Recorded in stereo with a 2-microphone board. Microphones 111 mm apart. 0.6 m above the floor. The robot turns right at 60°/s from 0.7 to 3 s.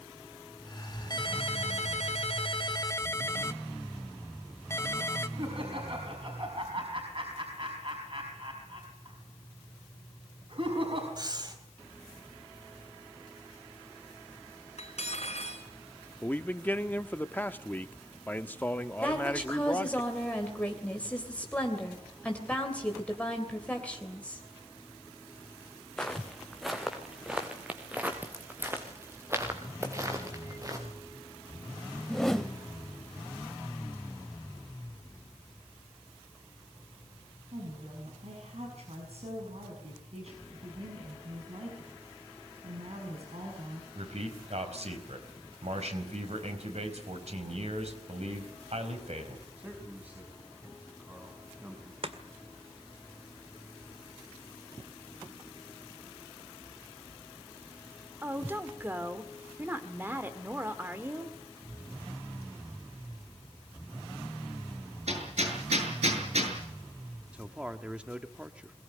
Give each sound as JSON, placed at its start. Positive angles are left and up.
{"t": 1.1, "sound": "a ringtone", "azimuth_deg": 40, "distance_m": 1.2}
{"t": 5.4, "sound": "laughter", "side_deg": -55, "distance_m": 5.0}
{"t": 11.2, "sound": "breathing", "side_deg": -40, "distance_m": 4.0}
{"t": 14.8, "sound": "cutlery clinking", "side_deg": 80, "distance_m": 4.0}
{"t": 16.2, "sound": "a man speaking", "side_deg": 15, "distance_m": 0.9}
{"t": 19.0, "sound": "a woman speaking", "side_deg": 10, "distance_m": 3.0}
{"t": 26.0, "sound": "footsteps", "side_deg": 5, "distance_m": 3.5}
{"t": 32.1, "sound": "a whoosh", "side_deg": 5, "distance_m": 1.1}
{"t": 37.5, "sound": "a woman speaking", "side_deg": -70, "distance_m": 6.0}
{"t": 44.0, "sound": "a man speaking", "side_deg": -75, "distance_m": 4.5}
{"t": 49.6, "sound": "a man speaking", "side_deg": -15, "distance_m": 4.5}
{"t": 52.0, "sound": "chopping", "side_deg": -60, "distance_m": 1.7}
{"t": 58.2, "sound": "a woman speaking", "side_deg": -20, "distance_m": 2.0}
{"t": 65.1, "sound": "hammering", "side_deg": -70, "distance_m": 7.5}
{"t": 67.3, "sound": "a man speaking", "side_deg": -10, "distance_m": 1.2}